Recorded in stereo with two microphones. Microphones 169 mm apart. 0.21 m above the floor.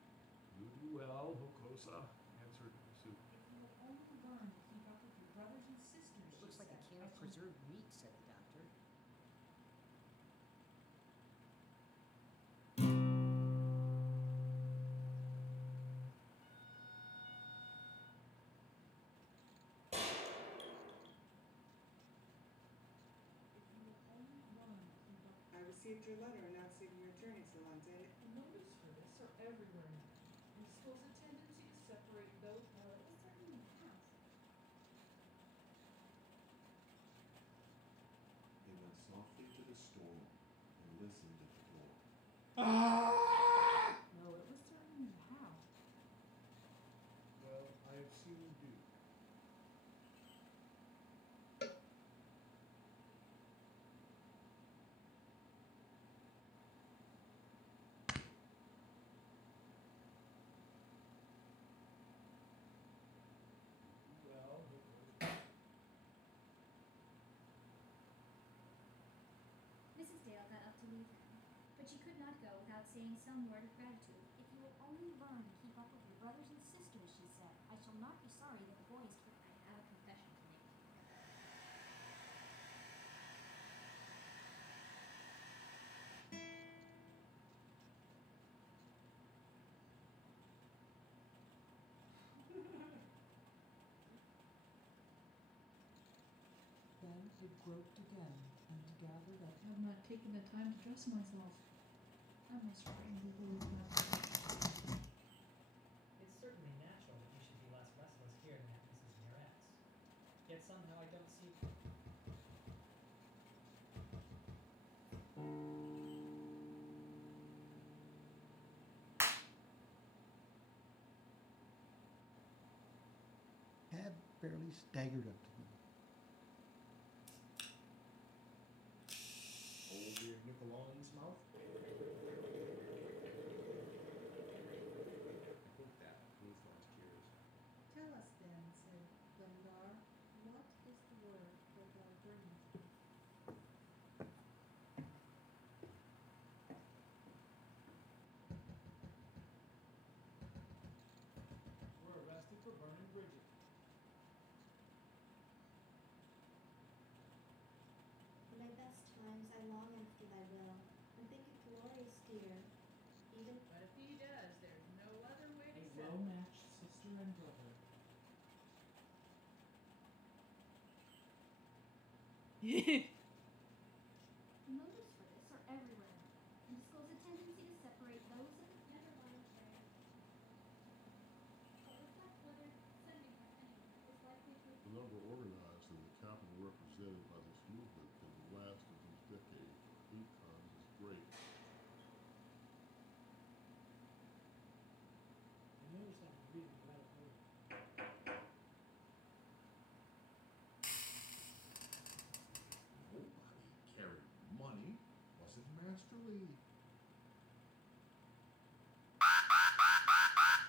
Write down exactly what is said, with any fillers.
You do well, Hokosa, answered Suki. If you will only learn to keep up with your brothers and sisters, it looks like a can of preserved meat, said the doctor. I received your letter announcing your journey to London. The notice for this are everywhere now. And school's a tendency to separate those. Well, it was certainly in the past. They went softly to the storm and listened at the door. Ah! No, it was certainly in the house. Well, I have seen Duke. Missus Dale got up to leave him, but she could not go without saying some word of gratitude. If you will only learn to keep up with your brothers and sisters, she said, I shall not be sorry that the boys keep... I have a confession to make. Then it groped again and gathered up. I've not taken the time to dress myself. I must really lose my mind. It's certainly natural that you should be less restless hearing that, Missus Muretz. Yet somehow I don't see... Had barely staggered up to them. Old dear Nicolon's mouth. I hope that Moonthorn's tears. Tell us then, said Gundar, what is the word that thou bringest? We're arrested for burning bridges. In my best times I long after thy will, and think it glorious, dear. Even but if he does, there's no other way to say. A well-matched sister and brother. Motives for this are everywhere, and disclose a tendency to separate those of the never voluntary. But reflect whether sending her anyone is likely to... The number organized in the capital represented by this movement in the last of these decades of eight times is great. I noticed that really well. Nobody carried money. Wasn't masterly.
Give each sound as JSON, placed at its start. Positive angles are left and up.
{"t": 0.5, "sound": "a man speaking", "side_deg": 5, "distance_m": 2.5}
{"t": 3.3, "sound": "a woman speaking", "side_deg": -55, "distance_m": 4.5}
{"t": 6.3, "sound": "a man speaking", "side_deg": 0, "distance_m": 1.5}
{"t": 12.8, "sound": "a guitar", "side_deg": 40, "distance_m": 1.9}
{"t": 16.4, "sound": "a violin", "side_deg": -55, "distance_m": 2.5}
{"t": 19.9, "sound": "a gunshot", "side_deg": -40, "distance_m": 3.5}
{"t": 23.5, "sound": "a woman speaking", "side_deg": -65, "distance_m": 4.0}
{"t": 25.5, "sound": "a woman speaking", "side_deg": 60, "distance_m": 3.5}
{"t": 28.2, "sound": "a woman speaking", "side_deg": -75, "distance_m": 6.0}
{"t": 32.7, "sound": "a woman speaking", "side_deg": -35, "distance_m": 5.0}
{"t": 38.6, "sound": "a man speaking", "side_deg": -75, "distance_m": 4.5}
{"t": 42.6, "sound": "a scream", "side_deg": -30, "distance_m": 1.4}
{"t": 44.1, "sound": "a woman speaking", "side_deg": 35, "distance_m": 1.8}
{"t": 47.4, "sound": "a man speaking", "side_deg": -60, "distance_m": 3.0}
{"t": 51.6, "sound": "a cowbell", "side_deg": 80, "distance_m": 0.6}
{"t": 58.1, "sound": "snoring", "side_deg": -5, "distance_m": 1.3}
{"t": 63.8, "sound": "a man speaking", "side_deg": -60, "distance_m": 5.5}
{"t": 65.2, "sound": "hammering", "side_deg": -70, "distance_m": 4.0}
{"t": 70.0, "sound": "a woman speaking", "side_deg": -70, "distance_m": 4.0}
{"t": 74.4, "sound": "a woman speaking", "side_deg": -25, "distance_m": 2.5}
{"t": 79.4, "sound": "a woman speaking", "side_deg": -70, "distance_m": 4.5}
{"t": 81.0, "sound": "a hair dryer", "side_deg": -80, "distance_m": 6.5}
{"t": 86.3, "sound": "a guitar", "side_deg": 55, "distance_m": 1.8}
{"t": 92.1, "sound": "laughter", "side_deg": -75, "distance_m": 4.5}
{"t": 97.0, "sound": "a woman speaking", "side_deg": 30, "distance_m": 2.0}
{"t": 99.6, "sound": "a woman speaking", "side_deg": -65, "distance_m": 4.0}
{"t": 102.9, "sound": "a cupboard door", "side_deg": 20, "distance_m": 0.7}
{"t": 106.2, "sound": "a man speaking", "side_deg": -45, "distance_m": 6.0}
{"t": 111.6, "sound": "tapping", "side_deg": -75, "distance_m": 4.0}
{"t": 115.4, "sound": "a guitar", "side_deg": 25, "distance_m": 3.5}
{"t": 119.2, "sound": "a clap", "side_deg": -15, "distance_m": 1.0}
{"t": 123.9, "sound": "a man speaking", "side_deg": -5, "distance_m": 1.1}
{"t": 127.3, "sound": "a camera shutter", "side_deg": 0, "distance_m": 2.0}
{"t": 129.9, "sound": "a man speaking", "side_deg": -45, "distance_m": 4.0}
{"t": 131.5, "sound": "boiling", "side_deg": -45, "distance_m": 3.5}
{"t": 135.6, "sound": "a man speaking", "side_deg": 60, "distance_m": 2.5}
{"t": 137.9, "sound": "a woman speaking", "side_deg": -60, "distance_m": 3.5}
{"t": 142.7, "sound": "footsteps", "side_deg": 50, "distance_m": 1.2}
{"t": 148.5, "sound": "tapping", "side_deg": -65, "distance_m": 5.0}
{"t": 152.0, "sound": "a man speaking", "side_deg": 45, "distance_m": 2.5}
{"t": 158.5, "sound": "a woman speaking", "side_deg": -45, "distance_m": 4.0}
{"t": 163.7, "sound": "a woman speaking", "side_deg": -60, "distance_m": 3.0}
{"t": 165.8, "sound": "a woman speaking", "side_deg": -40, "distance_m": 2.5}
{"t": 172.6, "sound": "a giggle", "side_deg": -5, "distance_m": 0.8}
{"t": 174.7, "sound": "a woman speaking", "side_deg": -5, "distance_m": 2.0}
{"t": 178.8, "sound": "a woman speaking", "side_deg": -75, "distance_m": 5.5}
{"t": 184.8, "sound": "a man speaking", "side_deg": -30, "distance_m": 1.9}
{"t": 191.3, "sound": "a gunshot", "side_deg": -90, "distance_m": 5.5}
{"t": 195.8, "sound": "a man speaking", "side_deg": -45, "distance_m": 4.0}
{"t": 197.7, "sound": "knocking", "side_deg": -65, "distance_m": 4.0}
{"t": 200.8, "sound": "frying", "side_deg": 55, "distance_m": 1.0}
{"t": 202.9, "sound": "a man speaking", "side_deg": 30, "distance_m": 2.5}
{"t": 209.2, "sound": "an alarm", "side_deg": -5, "distance_m": 1.4}